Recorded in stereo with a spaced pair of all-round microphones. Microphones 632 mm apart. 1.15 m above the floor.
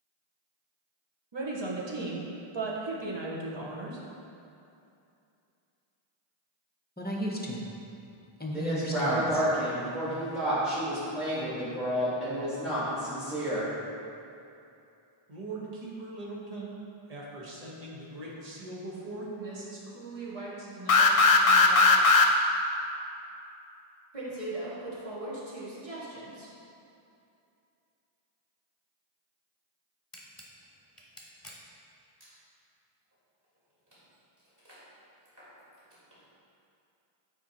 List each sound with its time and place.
1.3 s a woman speaking: 45° right (ahead or behind), 1.0 m
7.0 s a woman speaking: 15° left (ahead or behind), 0.7 m
8.5 s a woman speaking: centre (ahead or behind), 1.4 m
15.3 s a man speaking: 75° right (ahead or behind), 1.2 m
19.4 s a woman speaking: 65° right (ahead or behind), 1.0 m
20.9 s an alarm: 65° left (ahead or behind), 0.5 m
24.1 s a woman speaking: 60° right (ahead or behind), 1.3 m
30.1 s a camera shutter: 35° left (ahead or behind), 1.0 m
32.2 s a squeak: 30° right (ahead or behind), 1.8 m